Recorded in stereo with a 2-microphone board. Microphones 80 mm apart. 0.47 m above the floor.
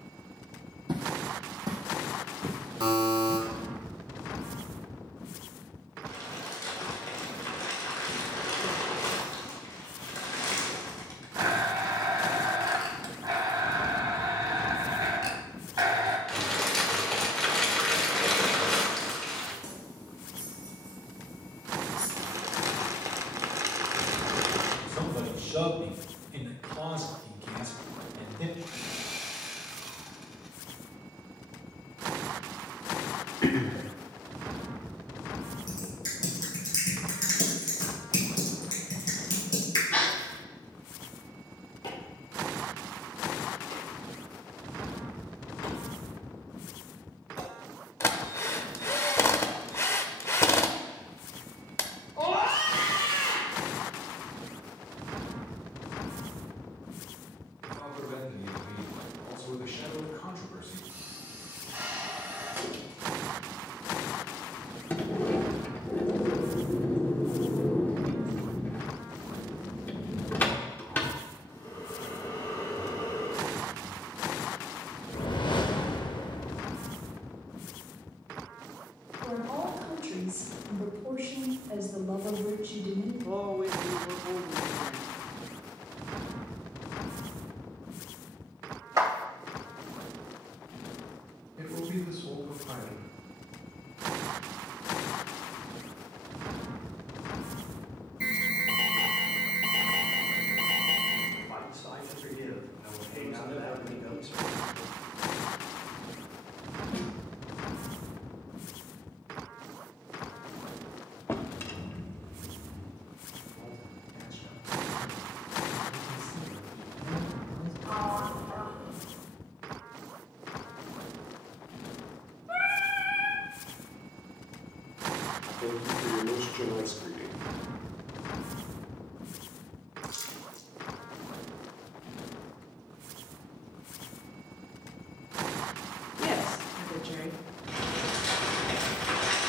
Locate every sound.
0.9 s footsteps: 70° right (ahead or behind), 1.3 m; by 3.4 s 30° right (ahead or behind), 2.5 m
2.8 s a buzzer: 70° right (ahead or behind), 1.9 m
6.0 s crumpling: 50° left (ahead or behind), 1.8 m
11.4 s a blender: 50° right (ahead or behind), 1.0 m
16.3 s crumpling: 5° left (ahead or behind), 1.9 m
19.6 s keys jangling: 45° left (ahead or behind), 3.5 m
22.2 s crumpling: 40° right (ahead or behind), 0.5 m
24.9 s a man speaking: 30° right (ahead or behind), 3 m
28.6 s sawing: 5° right (ahead or behind), 1.0 m
33.4 s throat clearing: 45° left (ahead or behind), 0.7 m
35.7 s typing on a keyboard: 60° left (ahead or behind), 3 m
39.9 s a gasp: 25° left (ahead or behind), 1.7 m
41.8 s chopping: 80° left, 3.5 m
48.0 s a drill: 30° left (ahead or behind), 0.6 m
52.2 s a scream: 50° left (ahead or behind), 1.7 m
57.6 s a man speaking: 35° left (ahead or behind), 3.5 m
60.9 s a pop: 30° right (ahead or behind), 1.3 m
64.9 s a sliding door: 20° left (ahead or behind), 0.9 m
71.5 s breathing: 50° left (ahead or behind), 4 m
75.1 s a whoosh: 70° left (ahead or behind), 0.6 m
79.2 s a woman speaking: 35° right (ahead or behind), 2.5 m
83.2 s a man speaking: 20° right (ahead or behind), 0.7 m
89.0 s a clap: 45° right (ahead or behind), 1.8 m
91.6 s a man speaking: 30° right (ahead or behind), 2.5 m
98.2 s an alarm: 15° right (ahead or behind), 1.0 m
101.4 s a man speaking: 45° left (ahead or behind), 3 m
103.1 s a man speaking: 5° left (ahead or behind), 1.6 m
106.9 s a snare drum: 20° left (ahead or behind), 0.6 m
111.3 s a drawer: 30° left (ahead or behind), 0.5 m
113.5 s a man speaking: 55° left (ahead or behind), 3.5 m
117.8 s a sliding door: 20° right (ahead or behind), 0.5 m
122.5 s singing: 20° right (ahead or behind), 1.5 m
125.5 s a man speaking: 25° left (ahead or behind), 1.2 m
130.0 s a splash: 45° left (ahead or behind), 0.8 m
136.2 s a woman speaking: 5° left (ahead or behind), 0.9 m
137.7 s crumpling: 10° left (ahead or behind), 3 m